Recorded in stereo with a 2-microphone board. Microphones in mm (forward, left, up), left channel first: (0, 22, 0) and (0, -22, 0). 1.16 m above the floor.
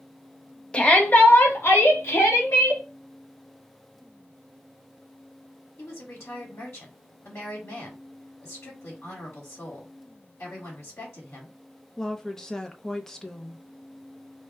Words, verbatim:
Ten dollars? Are you kidding me? He was a retired merchant, a married man, a strictly honorable soul. Everyone respected him. Lawford sat quite still.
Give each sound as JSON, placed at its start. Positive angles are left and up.
{"t": 0.7, "sound": "a shout", "side_deg": 20, "distance_m": 1.0}
{"t": 5.8, "sound": "a woman speaking", "side_deg": 80, "distance_m": 2.0}
{"t": 12.0, "sound": "a woman speaking", "side_deg": 10, "distance_m": 0.7}